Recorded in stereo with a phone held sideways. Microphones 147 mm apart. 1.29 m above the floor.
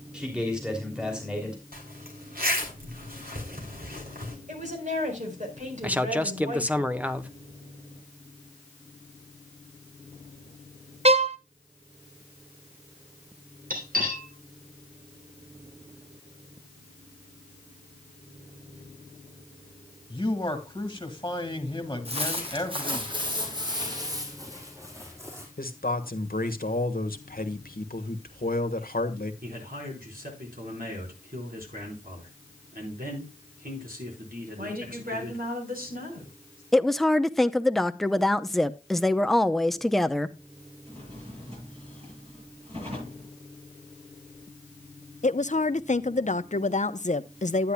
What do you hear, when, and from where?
0.1 s a man speaking: 5° right (ahead or behind), 3 m
1.7 s a zipper: 85° right, 3 m
4.5 s a woman speaking: 55° right (ahead or behind), 4.5 m
5.8 s a man speaking: 10° right (ahead or behind), 0.8 m
11.1 s a violin: 45° right (ahead or behind), 0.8 m
13.7 s cutlery clinking: 70° right (ahead or behind), 3 m
20.1 s a man speaking: 25° left (ahead or behind), 1.9 m
22.1 s footsteps: 40° right (ahead or behind), 3 m; by 25.5 s 15° right (ahead or behind), 4 m
25.6 s a man speaking: 80° left, 1.3 m
29.4 s a man speaking: 85° right, 4.5 m
34.6 s a woman speaking: 85° right, 4.5 m
36.7 s a woman speaking: centre (ahead or behind), 0.6 m
40.9 s a drawer: 45° right (ahead or behind), 10 m
45.2 s a woman speaking: 55° left (ahead or behind), 0.7 m